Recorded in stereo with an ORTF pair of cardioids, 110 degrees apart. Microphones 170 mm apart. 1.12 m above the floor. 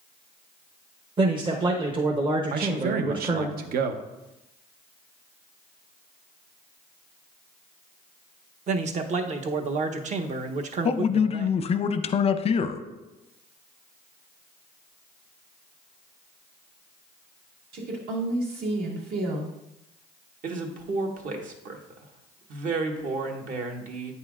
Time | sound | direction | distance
1.2 | a man speaking | 30° right | 0.8 m
2.5 | a man speaking | 65° right | 0.8 m
8.7 | a man speaking | 45° right | 0.9 m
10.8 | a man speaking | 35° left | 0.6 m
17.7 | a woman speaking | 65° right | 2 m
20.4 | a woman speaking | 55° right | 1.3 m